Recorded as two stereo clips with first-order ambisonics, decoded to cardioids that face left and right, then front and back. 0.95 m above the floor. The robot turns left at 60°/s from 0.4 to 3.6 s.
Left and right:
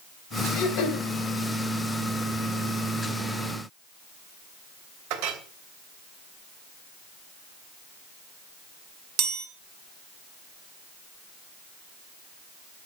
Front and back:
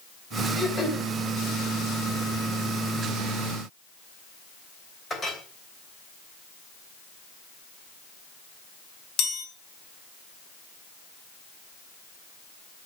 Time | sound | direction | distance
0.5 | throat clearing | 105° left | 3.5 m
5.1 | a clink | 75° right | 2.5 m
9.2 | a chime | 50° right | 2.5 m